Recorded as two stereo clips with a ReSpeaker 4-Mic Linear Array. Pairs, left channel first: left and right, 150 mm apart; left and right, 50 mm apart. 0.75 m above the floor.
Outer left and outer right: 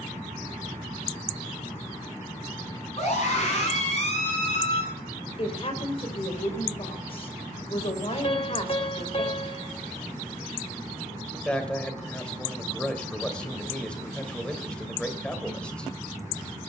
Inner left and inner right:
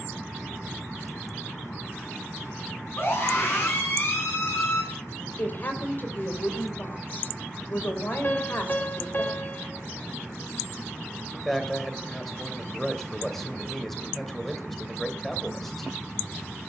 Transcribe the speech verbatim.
It happened to be a wooden box with a wire path protecting it. In fact, I had perhaps more than a grudge for what seemed to me his perpetual interest in the great capitalists.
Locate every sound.
3.0 s a scream: 45° left (ahead or behind), 8 m
5.4 s a woman speaking: 40° left (ahead or behind), 4 m
8.2 s a piano: 40° left (ahead or behind), 2.5 m
11.3 s a man speaking: 5° left (ahead or behind), 2.5 m